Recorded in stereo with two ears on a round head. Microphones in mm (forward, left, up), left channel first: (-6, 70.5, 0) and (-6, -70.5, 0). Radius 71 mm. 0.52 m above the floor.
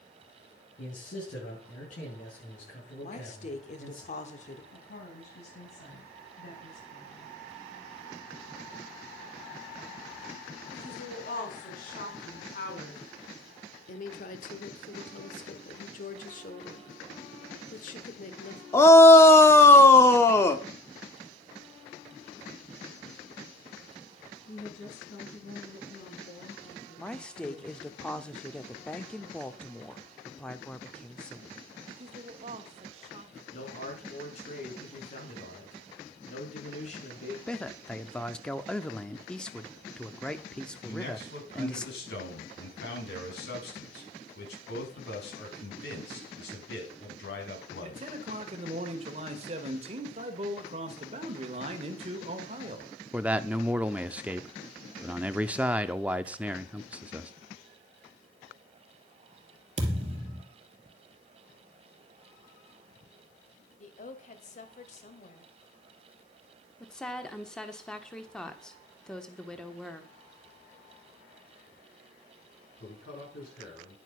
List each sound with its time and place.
0.8 s a man speaking: 50° left (ahead or behind), 6 m
3.0 s a woman speaking: 45° left (ahead or behind), 1.7 m
4.7 s a woman speaking: 65° left (ahead or behind), 3.5 m
10.7 s a woman speaking: 65° left (ahead or behind), 5.5 m
13.9 s a woman speaking: 55° left (ahead or behind), 1.7 m
18.7 s a shout: 15° left (ahead or behind), 1.2 m
24.5 s a woman speaking: 80° left, 7.5 m
27.0 s a woman speaking: 5° left (ahead or behind), 0.9 m
31.9 s a woman speaking: 40° right (ahead or behind), 1.2 m
33.5 s a man speaking: 45° left (ahead or behind), 5.5 m
37.5 s a man speaking: 5° left (ahead or behind), 0.7 m
40.9 s a man speaking: 70° left (ahead or behind), 5.5 m
47.8 s a man speaking: 40° right (ahead or behind), 1.8 m
53.1 s a man speaking: 10° right (ahead or behind), 0.7 m
59.8 s a thud: 40° right (ahead or behind), 2.5 m
63.8 s a woman speaking: 50° left (ahead or behind), 2 m
66.8 s a woman speaking: 5° left (ahead or behind), 1.4 m
72.8 s a man speaking: 80° left, 7.5 m